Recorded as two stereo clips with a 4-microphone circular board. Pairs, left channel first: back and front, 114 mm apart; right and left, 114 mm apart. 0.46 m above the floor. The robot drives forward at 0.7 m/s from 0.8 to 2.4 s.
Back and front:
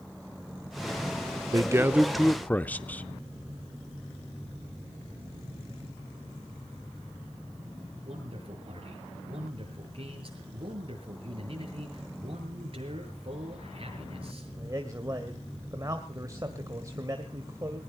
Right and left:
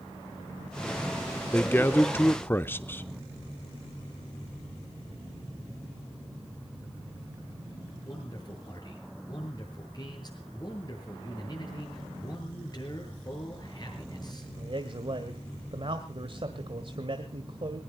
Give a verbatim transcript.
They gathered to a crisis. Wonderful party, wonderful games, wonderful unanimity, wonderful happiness. The eggs are laid. The mouth of the receptacle is hermetically closed.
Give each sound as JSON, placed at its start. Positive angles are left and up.
{"t": 1.5, "sound": "a man speaking", "azimuth_deg": -25, "distance_m": 0.8}
{"t": 8.0, "sound": "a man speaking", "azimuth_deg": -35, "distance_m": 7.0}
{"t": 14.6, "sound": "a man speaking", "azimuth_deg": 60, "distance_m": 1.6}